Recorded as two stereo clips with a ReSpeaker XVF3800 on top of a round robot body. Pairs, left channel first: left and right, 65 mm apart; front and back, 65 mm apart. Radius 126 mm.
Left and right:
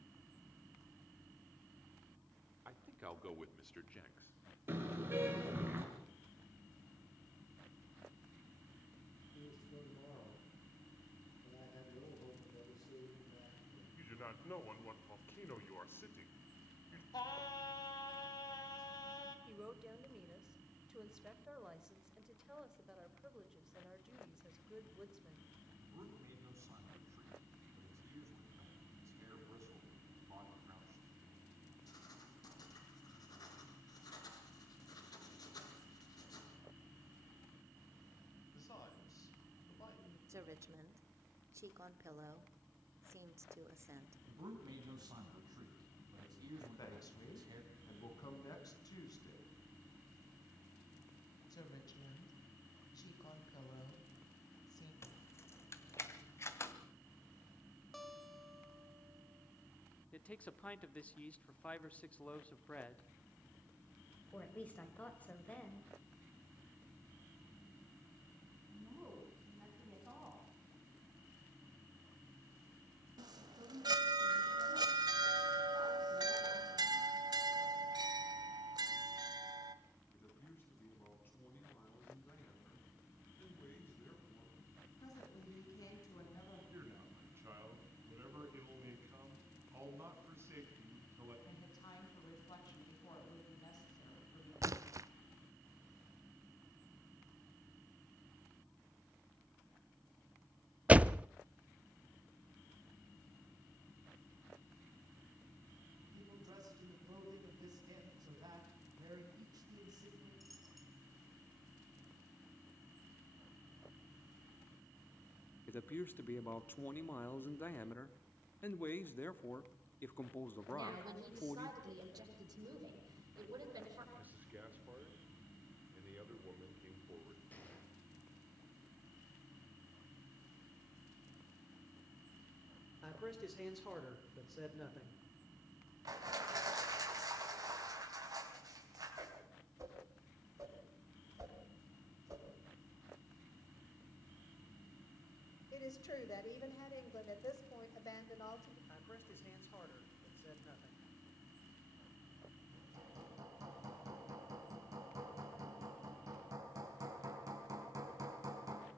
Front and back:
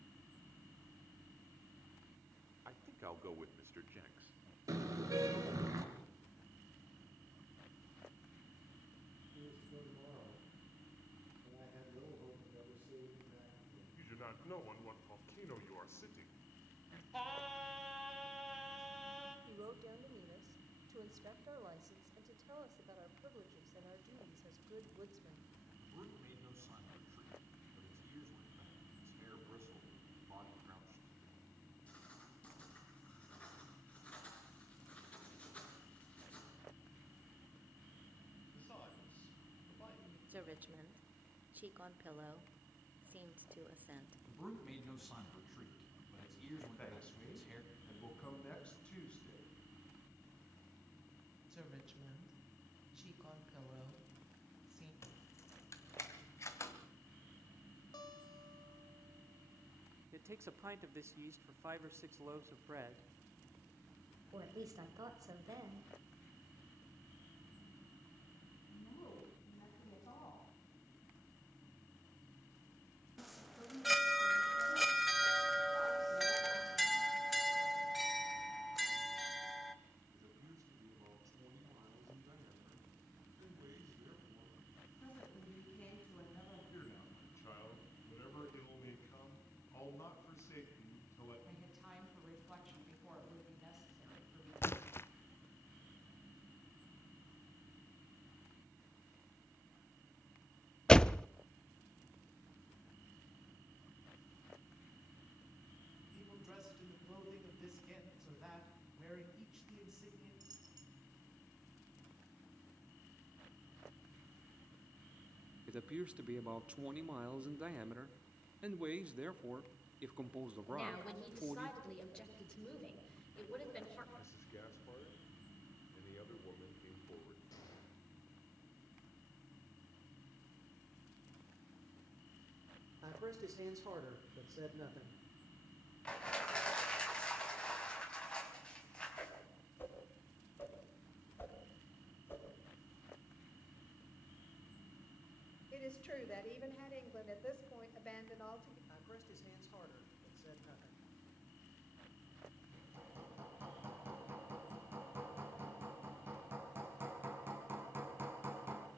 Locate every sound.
2.6 s a man speaking: 145° right, 2 m; by 4.6 s 110° left, 1.7 m
4.7 s a car horn: 150° right, 4 m
9.3 s a man speaking: 115° left, 9 m
14.0 s a man speaking: 40° left, 2.5 m
17.1 s singing: 85° left, 3.5 m
19.5 s a woman speaking: 170° right, 2 m
25.8 s a man speaking: 135° right, 6 m
31.9 s writing: 70° left, 5 m
38.5 s a man speaking: 65° left, 5 m
40.3 s a woman speaking: 120° right, 1.6 m
44.3 s a man speaking: 95° right, 4 m
46.6 s a man speaking: 70° left, 5 m
51.5 s a woman speaking: 100° left, 4 m
55.0 s keys jangling: 40° left, 2.5 m
57.9 s a guitar: straight ahead, 1.8 m
60.1 s a man speaking: 150° left, 1.2 m
64.3 s a woman speaking: 155° left, 2 m
68.7 s a woman speaking: 10° right, 6 m
73.2 s a chime: 90° right, 1.5 m
80.1 s a man speaking: 145° left, 6.5 m
85.0 s a woman speaking: 65° left, 7 m
86.7 s a man speaking: 40° right, 5 m
91.5 s a woman speaking: 95° left, 4.5 m
94.6 s a splash: 50° right, 0.8 m
100.9 s a door slam: 55° right, 0.6 m
106.1 s a man speaking: 100° right, 5 m
110.4 s a dropped coin: straight behind, 2.5 m
115.7 s a man speaking: 120° left, 1.1 m
120.7 s a woman speaking: 75° right, 9.5 m
124.2 s a man speaking: 30° right, 2.5 m
127.5 s a gunshot: 25° left, 4 m
133.0 s a man speaking: 175° left, 2 m
136.1 s crushing: 75° right, 5 m
139.2 s a whoosh: 55° right, 4.5 m
145.7 s a woman speaking: 75° left, 2.5 m
148.9 s a man speaking: 35° left, 2.5 m
152.7 s hammering: 125° right, 5 m